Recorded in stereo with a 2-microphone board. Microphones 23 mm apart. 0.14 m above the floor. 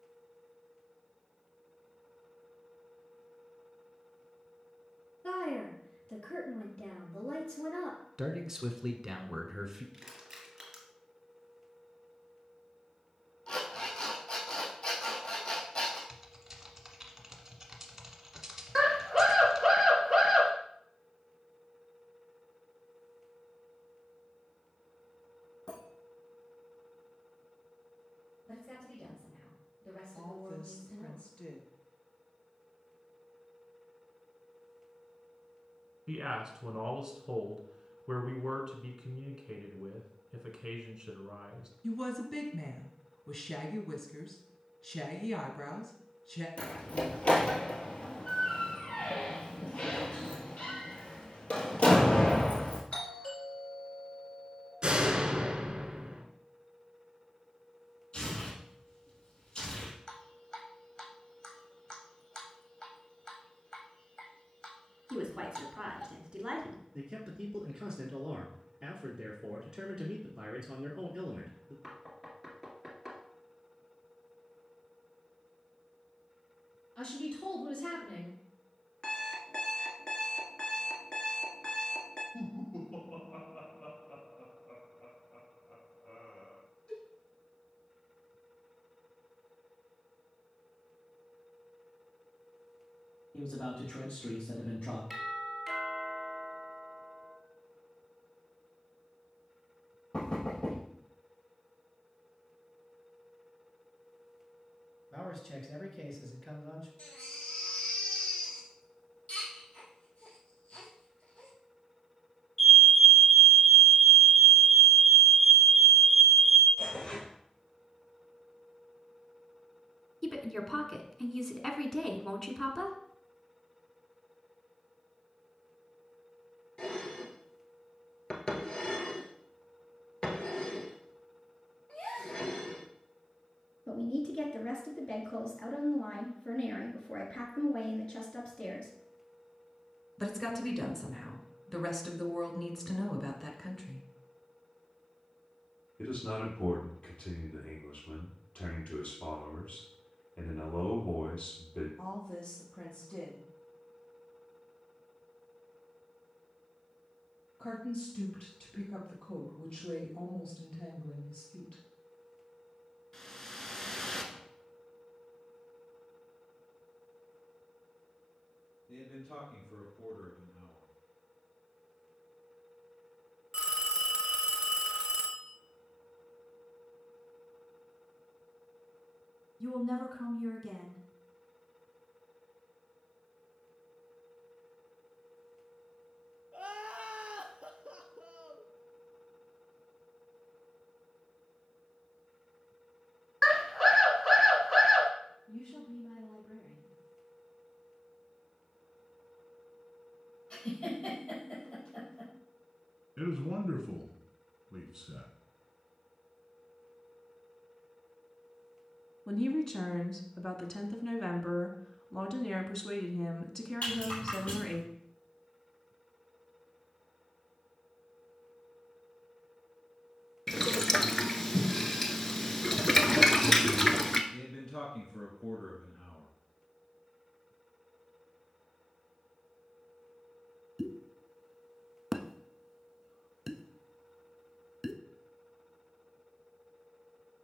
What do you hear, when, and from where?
5.2 s a woman speaking: 60° left (ahead or behind), 3.5 m
8.2 s a man speaking: 20° right (ahead or behind), 1.0 m
9.9 s crushing: 10° right (ahead or behind), 2.5 m
13.5 s an alarm clock: 45° left (ahead or behind), 3.5 m
16.1 s typing on a keyboard: 10° right (ahead or behind), 1.2 m
18.8 s a scream: 5° right (ahead or behind), 2.5 m
25.7 s a clink: 40° left (ahead or behind), 4 m
28.5 s a woman speaking: 40° left (ahead or behind), 2.5 m
30.1 s a woman speaking: 55° left (ahead or behind), 2.0 m
36.1 s a man speaking: 25° right (ahead or behind), 1.2 m
41.8 s a woman speaking: 15° left (ahead or behind), 1.6 m
46.6 s a door slam: 70° left (ahead or behind), 2 m
52.9 s a doorbell: 55° left (ahead or behind), 2.5 m
54.8 s a door slam: 40° right (ahead or behind), 0.9 m
58.1 s tearing paper: 40° left (ahead or behind), 4 m
60.1 s dripping: 30° left (ahead or behind), 1.6 m
65.1 s a woman speaking: 35° right (ahead or behind), 2.0 m
66.9 s a man speaking: 15° right (ahead or behind), 2 m
71.8 s knocking: 5° left (ahead or behind), 2 m
77.0 s a woman speaking: 60° left (ahead or behind), 4 m
79.0 s an alarm clock: 40° left (ahead or behind), 1.1 m
82.3 s laughter: 60° left (ahead or behind), 3.5 m
86.9 s a cowbell: 40° left (ahead or behind), 4.5 m
93.3 s a man speaking: 60° left (ahead or behind), 3.5 m
95.1 s a doorbell: 5° left (ahead or behind), 3 m
100.1 s knocking: 50° left (ahead or behind), 3.5 m
105.1 s a man speaking: 25° left (ahead or behind), 2 m
107.0 s a baby crying: 70° left (ahead or behind), 2.5 m
112.6 s a fire alarm: 15° left (ahead or behind), 3 m
116.8 s tearing paper: 45° left (ahead or behind), 2 m
120.2 s a woman speaking: 15° left (ahead or behind), 1.1 m
126.8 s dishes clattering: 45° left (ahead or behind), 1.3 m
131.9 s a gasp: 60° left (ahead or behind), 1.9 m
133.9 s a woman speaking: 50° left (ahead or behind), 2.5 m
140.2 s a woman speaking: 10° left (ahead or behind), 1.5 m
146.0 s a man speaking: 60° left (ahead or behind), 3 m
152.0 s a woman speaking: 50° left (ahead or behind), 4 m
157.6 s a woman speaking: 60° left (ahead or behind), 3 m
163.1 s a whoosh: 25° left (ahead or behind), 0.9 m
168.9 s a man speaking: 55° left (ahead or behind), 3 m
173.5 s a phone ringing: 20° right (ahead or behind), 1.2 m
179.6 s a woman speaking: 5° right (ahead or behind), 1.4 m
186.5 s crying: 65° right (ahead or behind), 0.8 m
193.4 s a scream: 5° left (ahead or behind), 1.8 m
195.5 s a woman speaking: 45° left (ahead or behind), 2 m
200.5 s a giggle: 45° left (ahead or behind), 4 m
203.2 s a man speaking: 25° right (ahead or behind), 1.6 m
209.3 s a woman speaking: 25° left (ahead or behind), 1.1 m
213.8 s a rattle: 70° left (ahead or behind), 3 m
220.5 s boiling: 20° left (ahead or behind), 0.7 m
224.3 s a man speaking: 35° left (ahead or behind), 1.5 m
230.8 s a pop: centre (ahead or behind), 0.6 m